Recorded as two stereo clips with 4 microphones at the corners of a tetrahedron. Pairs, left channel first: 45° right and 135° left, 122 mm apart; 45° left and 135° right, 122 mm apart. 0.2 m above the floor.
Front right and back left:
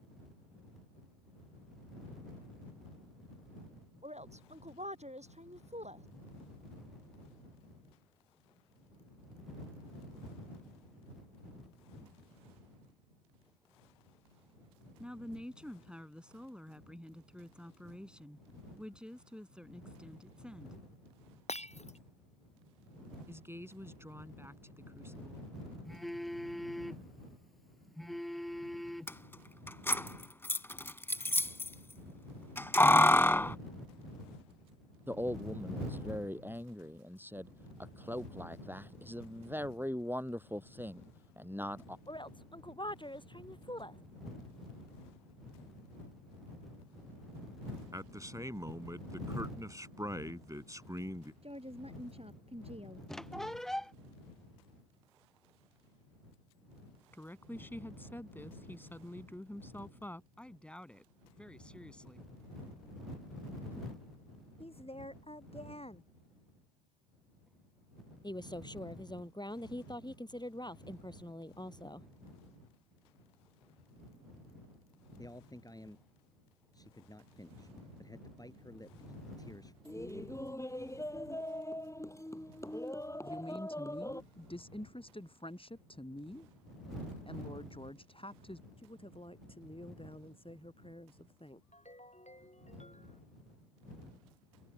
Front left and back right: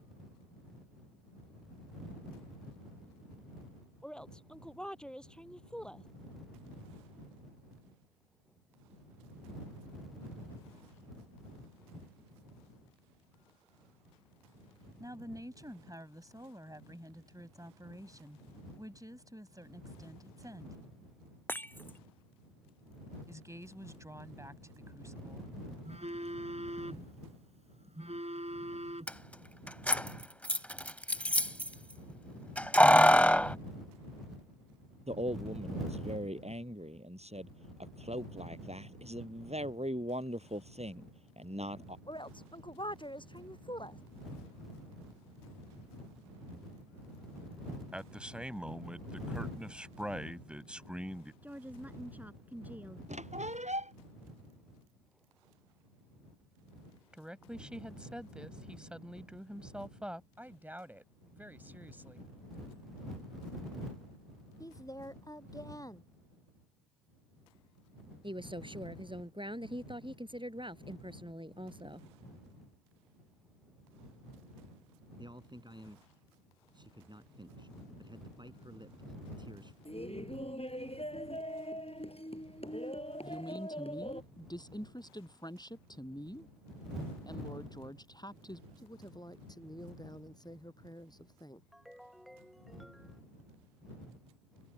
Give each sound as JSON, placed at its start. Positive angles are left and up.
{"t": 4.0, "sound": "a woman speaking", "azimuth_deg": 130}
{"t": 15.0, "sound": "a woman speaking", "azimuth_deg": -150}
{"t": 21.5, "sound": "breaking glass", "azimuth_deg": -30}
{"t": 23.3, "sound": "a woman speaking", "azimuth_deg": -175}
{"t": 25.9, "sound": "a phone buzzing", "azimuth_deg": -135}
{"t": 29.1, "sound": "keys jangling", "azimuth_deg": -15}
{"t": 35.1, "sound": "a man speaking", "azimuth_deg": -155}
{"t": 42.1, "sound": "a woman speaking", "azimuth_deg": 0}
{"t": 47.9, "sound": "a man speaking", "azimuth_deg": 150}
{"t": 51.4, "sound": "a woman speaking", "azimuth_deg": 150}
{"t": 53.1, "sound": "a squeak", "azimuth_deg": -130}
{"t": 57.1, "sound": "a woman speaking", "azimuth_deg": -70}
{"t": 60.4, "sound": "a woman speaking", "azimuth_deg": -105}
{"t": 64.6, "sound": "a woman speaking", "azimuth_deg": -15}
{"t": 68.2, "sound": "a woman speaking", "azimuth_deg": -95}
{"t": 75.2, "sound": "a man speaking", "azimuth_deg": -95}
{"t": 79.8, "sound": "laughter", "azimuth_deg": 20}
{"t": 83.2, "sound": "a woman speaking", "azimuth_deg": -10}
{"t": 88.8, "sound": "a woman speaking", "azimuth_deg": -10}
{"t": 91.7, "sound": "a ringtone", "azimuth_deg": -45}